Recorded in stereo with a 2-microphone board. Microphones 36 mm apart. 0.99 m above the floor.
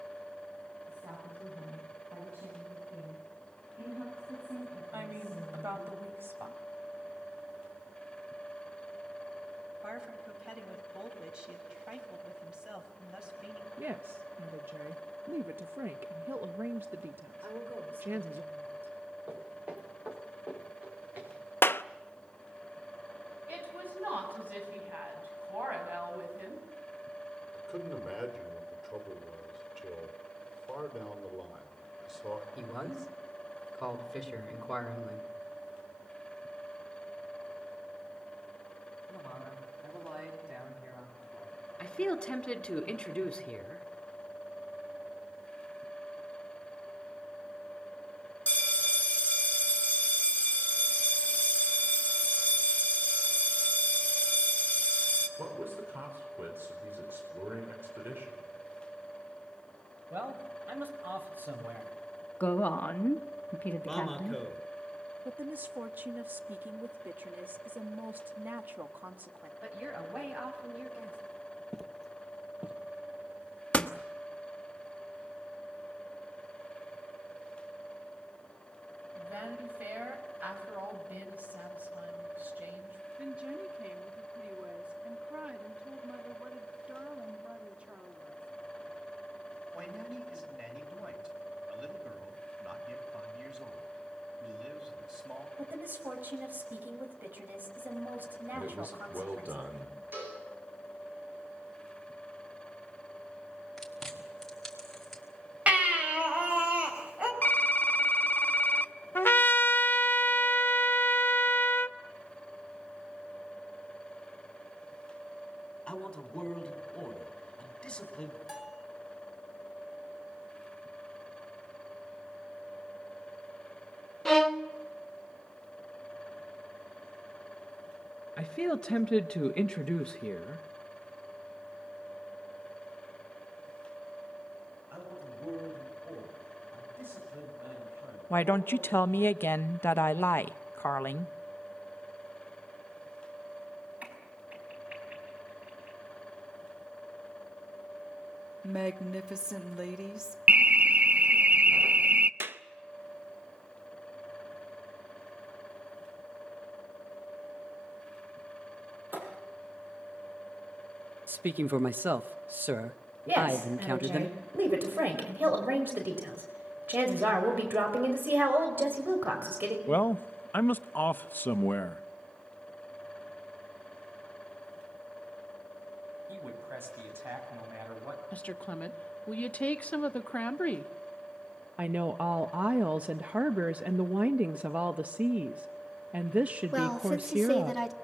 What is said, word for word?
I mean, about the weak spot. Far from coquetting with Bullwitch, she had trifled with himself, and thus feigning. Yes, added Jay. Leave it to Frank, and he'll arrange the details. I will go. Chances are. It was not as if he had Coronel with him. Couldn't imagine what the trouble was till far down the line I saw. He was? Called Fisher inquiringly. Lavanna, I will lie down here on the floor. I feel tempted to introduce here. What was the consequence of these exploring expeditions? Well, I must off somewhere. Go on, repeated the Mama captain. Code. But the misfortune of speaking with bitterness is a most natural consequence. But you're away off from your guest. Vanity Fair, after all, bid a satisfying exchange. Then Jenny came with the pretty ways and cried and told Mother what a darling brother Charlie was. Why, Nanny is Nanny White, a little girl, not yet five years old, who lives in a small... But the misfortune of speaking with bitterness is a most natural consequence. Well done. I want a world of order and discipline. I feel tempted to introduce here. I want a world of order and discipline mankind. Why don't you tell me again that I lie, Carling? Magnificent ladies. Speaking for myself, sir, yes, I've encountered them. Leave it to Frank, and he'll arrange the details. Chances are we'll be dropping in to see how old Jesse Wilcox is getting. Well, I must off somewhere. He would press the attack no matter what. Mister Clement, will you take some of the cranberry? I know all aisles and harbors and the windings of all the seas, and this should well, be Corsair. Well, since you say that I'd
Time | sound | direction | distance
0.9 | a woman speaking | 70° right (ahead or behind) | 9 m
4.9 | a woman speaking | 85° right | 4.5 m
9.8 | a woman speaking | 25° right (ahead or behind) | 5.5 m
13.8 | a woman speaking | 70° right (ahead or behind) | 0.8 m
17.4 | a woman speaking | 70° right (ahead or behind) | 4.5 m
19.3 | footsteps | 35° right (ahead or behind) | 5 m
21.6 | a clap | 75° left (ahead or behind) | 0.5 m
23.5 | a woman speaking | 50° right (ahead or behind) | 8.5 m
27.5 | a man speaking | 5° right (ahead or behind) | 3.5 m
32.5 | a man speaking | 5° right (ahead or behind) | 3 m
39.1 | a man speaking | 30° right (ahead or behind) | 7.5 m
41.8 | a man speaking | 30° left (ahead or behind) | 2.0 m
48.5 | a bell | 35° left (ahead or behind) | 1.6 m
55.4 | a man speaking | 70° right (ahead or behind) | 4.5 m
60.1 | a man speaking | 60° right (ahead or behind) | 5 m
62.4 | a woman speaking | 45° left (ahead or behind) | 1.1 m
63.9 | a man speaking | 5° left (ahead or behind) | 4 m
65.2 | a woman speaking | 60° right (ahead or behind) | 1.2 m
69.6 | a woman speaking | 40° right (ahead or behind) | 6 m
71.7 | footsteps | 5° left (ahead or behind) | 1.8 m
73.7 | a door slam | 30° left (ahead or behind) | 1.4 m
79.2 | a woman speaking | 55° right (ahead or behind) | 5.5 m
83.2 | a woman speaking | 30° right (ahead or behind) | 1.8 m
89.7 | a man speaking | 20° right (ahead or behind) | 4 m
95.6 | a woman speaking | 60° right (ahead or behind) | 5.5 m
98.5 | a man speaking | 55° right (ahead or behind) | 3 m
100.1 | a cowbell | 65° right (ahead or behind) | 9.5 m
103.8 | chewing | centre (ahead or behind) | 5 m
105.7 | a baby crying | 40° right (ahead or behind) | 5 m
107.4 | typing on a keyboard | 50° left (ahead or behind) | 0.7 m
109.2 | a trumpet | 70° left (ahead or behind) | 0.8 m
115.9 | a man speaking | 20° left (ahead or behind) | 4 m
118.5 | a bell | 5° right (ahead or behind) | 2 m
124.2 | a violin | 10° left (ahead or behind) | 0.9 m
128.4 | a man speaking | 25° left (ahead or behind) | 0.8 m
134.9 | a man speaking | 75° right (ahead or behind) | 6 m
138.3 | a woman speaking | 75° left (ahead or behind) | 0.6 m
144.0 | a crack | 40° right (ahead or behind) | 5.5 m
148.6 | a woman speaking | 15° right (ahead or behind) | 1.8 m
150.5 | an alarm | 35° right (ahead or behind) | 0.5 m
152.4 | a clap | 70° right (ahead or behind) | 0.8 m
159.1 | a thud | 65° right (ahead or behind) | 5.5 m
161.3 | a man speaking | 60° right (ahead or behind) | 0.8 m
163.3 | a woman speaking | 60° right (ahead or behind) | 4.5 m
169.9 | a man speaking | 60° left (ahead or behind) | 0.7 m
176.3 | a man speaking | 80° right | 7 m
178.3 | a woman speaking | 40° left (ahead or behind) | 1.0 m
181.8 | a woman speaking | 45° right (ahead or behind) | 0.7 m
186.7 | a woman speaking | 10° right (ahead or behind) | 2 m